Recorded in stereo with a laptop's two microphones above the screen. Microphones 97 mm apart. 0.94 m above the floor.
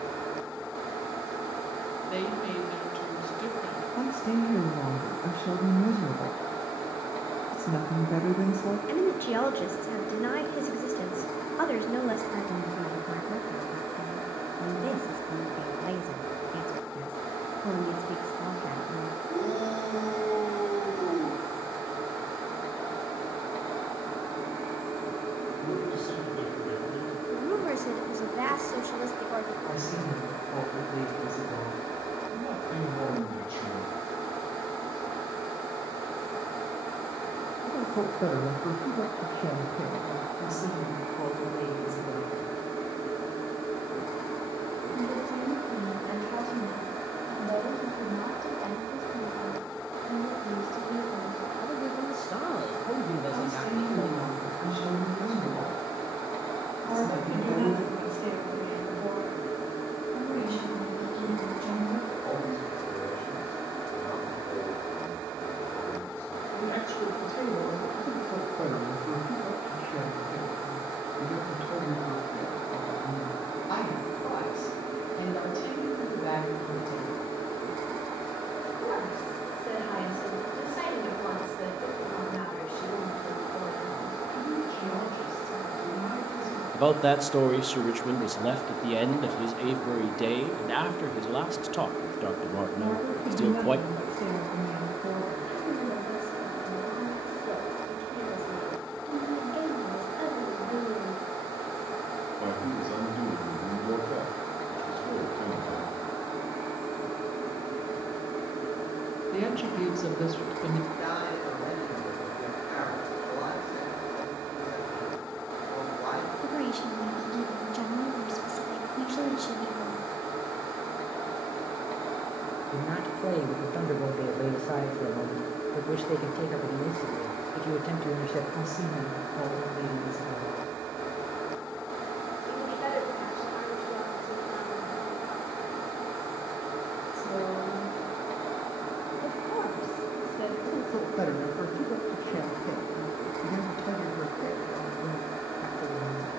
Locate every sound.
2.0 s a woman speaking: 10° left (ahead or behind), 1.6 m
4.0 s a woman speaking: 25° left (ahead or behind), 0.5 m
8.9 s a woman speaking: 25° left (ahead or behind), 0.8 m
12.3 s a woman speaking: 20° right (ahead or behind), 0.9 m
19.3 s a shout: 45° left (ahead or behind), 6 m
25.6 s a man speaking: 65° left (ahead or behind), 3.5 m
27.3 s a woman speaking: 25° right (ahead or behind), 0.7 m
29.6 s a woman speaking: 25° left (ahead or behind), 2.5 m
32.3 s a man speaking: 70° right (ahead or behind), 3.5 m
37.7 s a man speaking: 40° left (ahead or behind), 0.6 m
40.4 s a woman speaking: 50° left (ahead or behind), 1.1 m
44.9 s a woman speaking: 45° right (ahead or behind), 2 m
51.6 s a man speaking: 5° left (ahead or behind), 0.6 m
53.3 s a woman speaking: 55° right (ahead or behind), 4 m
56.8 s a woman speaking: 65° right (ahead or behind), 2 m
60.1 s a woman speaking: 70° right (ahead or behind), 3 m
62.1 s a man speaking: 25° left (ahead or behind), 3.5 m
66.5 s a woman speaking: 40° left (ahead or behind), 3 m
68.0 s a man speaking: 15° right (ahead or behind), 1.7 m
73.7 s a woman speaking: 55° left (ahead or behind), 5 m
78.5 s a woman speaking: 15° left (ahead or behind), 4 m
84.3 s a woman speaking: 50° left (ahead or behind), 5.5 m
86.7 s a man speaking: centre (ahead or behind), 0.6 m
92.8 s a woman speaking: 70° right (ahead or behind), 0.9 m
95.5 s a woman speaking: 70° right (ahead or behind), 1.9 m
102.4 s a man speaking: 65° right (ahead or behind), 1.6 m
109.3 s a woman speaking: 5° left (ahead or behind), 0.9 m
110.9 s a man speaking: 30° left (ahead or behind), 4 m
116.4 s a woman speaking: centre (ahead or behind), 1.6 m
122.7 s a man speaking: 10° left (ahead or behind), 0.9 m
128.5 s a woman speaking: 30° right (ahead or behind), 0.8 m
132.5 s a woman speaking: 30° left (ahead or behind), 1.1 m
137.1 s a woman speaking: 35° left (ahead or behind), 4.5 m
139.2 s a woman speaking: 70° left (ahead or behind), 1.3 m
140.7 s a man speaking: 40° left (ahead or behind), 0.6 m